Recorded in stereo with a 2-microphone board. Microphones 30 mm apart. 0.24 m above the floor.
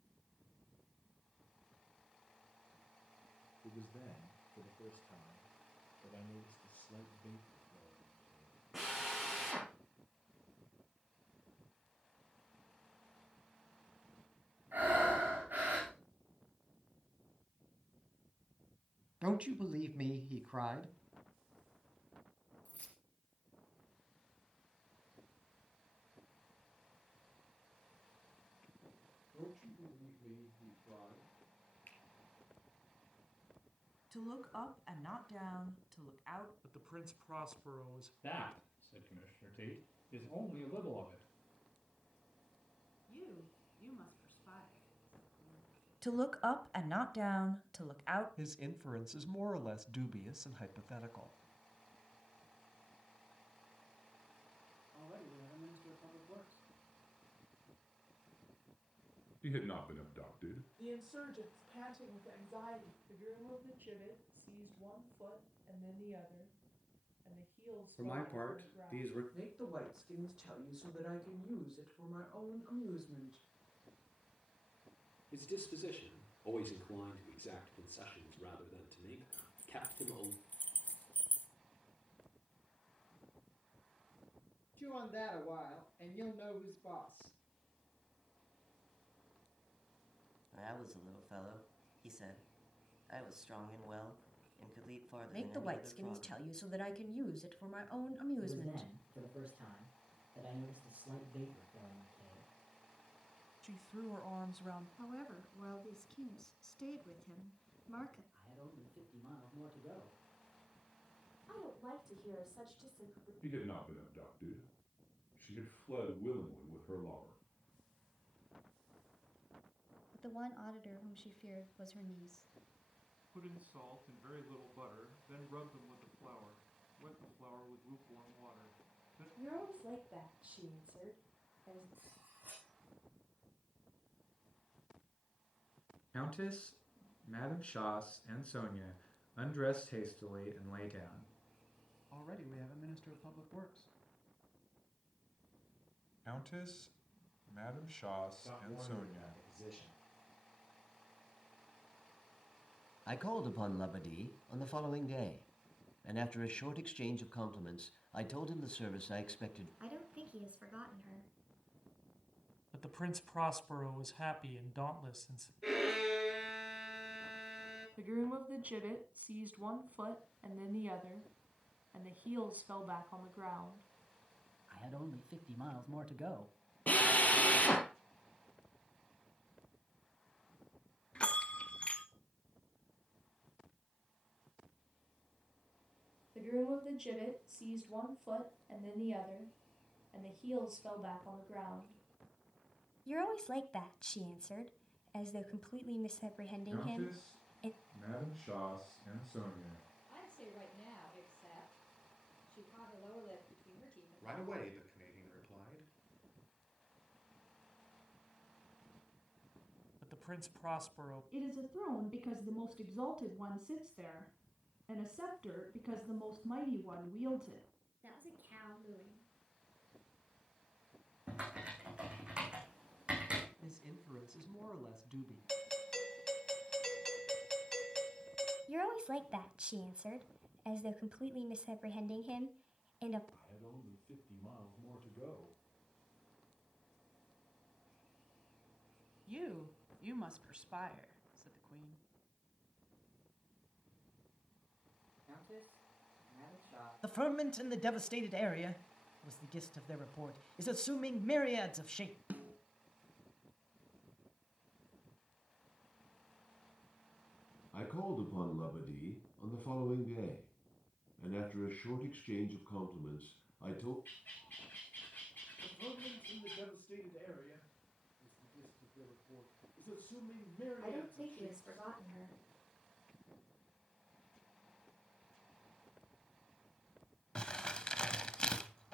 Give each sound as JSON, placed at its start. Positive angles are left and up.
{"t": 3.6, "sound": "a man speaking", "side_deg": 60, "distance_m": 3.5}
{"t": 8.7, "sound": "a drill", "side_deg": -10, "distance_m": 7.5}
{"t": 14.7, "sound": "breathing", "side_deg": -75, "distance_m": 9.5}
{"t": 19.2, "sound": "a man speaking", "side_deg": -40, "distance_m": 1.4}
{"t": 22.6, "sound": "keys jangling", "side_deg": 55, "distance_m": 4.0}
{"t": 29.3, "sound": "a man speaking", "side_deg": -5, "distance_m": 7.5}
{"t": 31.9, "sound": "a finger snap", "side_deg": 65, "distance_m": 3.5}
{"t": 34.1, "sound": "a woman speaking", "side_deg": 0, "distance_m": 2.0}
{"t": 36.6, "sound": "a man speaking", "side_deg": -25, "distance_m": 1.8}
{"t": 38.2, "sound": "a man speaking", "side_deg": 70, "distance_m": 5.0}
{"t": 43.1, "sound": "a woman speaking", "side_deg": 60, "distance_m": 2.5}
{"t": 46.0, "sound": "a woman speaking", "side_deg": 0, "distance_m": 1.0}
{"t": 48.4, "sound": "a man speaking", "side_deg": -20, "distance_m": 1.2}
{"t": 54.9, "sound": "a man speaking", "side_deg": -75, "distance_m": 6.5}
{"t": 59.4, "sound": "a man speaking", "side_deg": 70, "distance_m": 3.0}
{"t": 60.8, "sound": "a woman speaking", "side_deg": -10, "distance_m": 9.0}
{"t": 63.1, "sound": "a woman speaking", "side_deg": -75, "distance_m": 3.5}
{"t": 68.0, "sound": "a man speaking", "side_deg": 70, "distance_m": 3.5}
{"t": 69.3, "sound": "a woman speaking", "side_deg": -20, "distance_m": 9.5}
{"t": 75.3, "sound": "a man speaking", "side_deg": 75, "distance_m": 5.0}
{"t": 79.3, "sound": "keys jangling", "side_deg": 70, "distance_m": 2.0}
{"t": 84.8, "sound": "a woman speaking", "side_deg": 75, "distance_m": 6.0}
{"t": 90.5, "sound": "a man speaking", "side_deg": -20, "distance_m": 1.8}
{"t": 95.3, "sound": "a woman speaking", "side_deg": 20, "distance_m": 1.6}
{"t": 98.4, "sound": "a man speaking", "side_deg": -35, "distance_m": 8.0}
{"t": 103.6, "sound": "a woman speaking", "side_deg": 5, "distance_m": 1.0}
{"t": 105.0, "sound": "a woman speaking", "side_deg": 20, "distance_m": 2.0}
{"t": 108.3, "sound": "a man speaking", "side_deg": -40, "distance_m": 8.5}
{"t": 111.5, "sound": "a woman speaking", "side_deg": -15, "distance_m": 9.0}
{"t": 113.4, "sound": "a man speaking", "side_deg": 65, "distance_m": 4.5}
{"t": 120.1, "sound": "a woman speaking", "side_deg": 15, "distance_m": 1.1}
{"t": 123.3, "sound": "a man speaking", "side_deg": -55, "distance_m": 2.5}
{"t": 129.4, "sound": "a woman speaking", "side_deg": -40, "distance_m": 7.0}
{"t": 131.9, "sound": "cutlery clinking", "side_deg": -80, "distance_m": 7.5}
{"t": 136.1, "sound": "a man speaking", "side_deg": 40, "distance_m": 2.5}
{"t": 142.1, "sound": "a man speaking", "side_deg": 25, "distance_m": 1.2}
{"t": 146.2, "sound": "a man speaking", "side_deg": 15, "distance_m": 1.7}
{"t": 148.4, "sound": "a man speaking", "side_deg": -5, "distance_m": 5.5}
{"t": 153.1, "sound": "a man speaking", "side_deg": 35, "distance_m": 1.1}
{"t": 159.8, "sound": "a woman speaking", "side_deg": -40, "distance_m": 3.0}
{"t": 162.7, "sound": "a man speaking", "side_deg": 15, "distance_m": 1.4}
{"t": 165.6, "sound": "a violin", "side_deg": -10, "distance_m": 2.5}
{"t": 168.0, "sound": "a woman speaking", "side_deg": -55, "distance_m": 1.8}
{"t": 174.7, "sound": "a man speaking", "side_deg": -35, "distance_m": 1.1}
{"t": 176.9, "sound": "a drill", "side_deg": 60, "distance_m": 3.0}
{"t": 181.2, "sound": "a bell", "side_deg": 35, "distance_m": 1.0}
{"t": 186.3, "sound": "a woman speaking", "side_deg": -20, "distance_m": 6.0}
{"t": 193.1, "sound": "a woman speaking", "side_deg": 25, "distance_m": 1.1}
{"t": 196.7, "sound": "a man speaking", "side_deg": 0, "distance_m": 4.0}
{"t": 200.1, "sound": "a woman speaking", "side_deg": 35, "distance_m": 5.5}
{"t": 204.2, "sound": "a man speaking", "side_deg": -5, "distance_m": 5.5}
{"t": 210.0, "sound": "a man speaking", "side_deg": 5, "distance_m": 1.2}
{"t": 211.3, "sound": "a woman speaking", "side_deg": -30, "distance_m": 1.8}
{"t": 218.0, "sound": "a woman speaking", "side_deg": -70, "distance_m": 5.0}
{"t": 221.3, "sound": "typing on a keyboard", "side_deg": -35, "distance_m": 8.5}
{"t": 223.6, "sound": "a man speaking", "side_deg": -25, "distance_m": 2.5}
{"t": 225.5, "sound": "a doorbell", "side_deg": 20, "distance_m": 2.0}
{"t": 228.7, "sound": "a woman speaking", "side_deg": -35, "distance_m": 1.2}
{"t": 233.3, "sound": "a man speaking", "side_deg": 30, "distance_m": 6.5}
{"t": 239.3, "sound": "a woman speaking", "side_deg": -35, "distance_m": 1.3}
{"t": 245.3, "sound": "a man speaking", "side_deg": -65, "distance_m": 8.0}
{"t": 247.0, "sound": "a man speaking", "side_deg": 25, "distance_m": 1.0}
{"t": 252.3, "sound": "a snare drum", "side_deg": -65, "distance_m": 1.3}
{"t": 257.7, "sound": "a man speaking", "side_deg": 55, "distance_m": 2.0}
{"t": 264.1, "sound": "a bird", "side_deg": 75, "distance_m": 6.5}
{"t": 265.6, "sound": "a man speaking", "side_deg": 60, "distance_m": 6.5}
{"t": 270.8, "sound": "a woman speaking", "side_deg": -10, "distance_m": 10.0}
{"t": 277.4, "sound": "crumpling", "side_deg": 30, "distance_m": 1.0}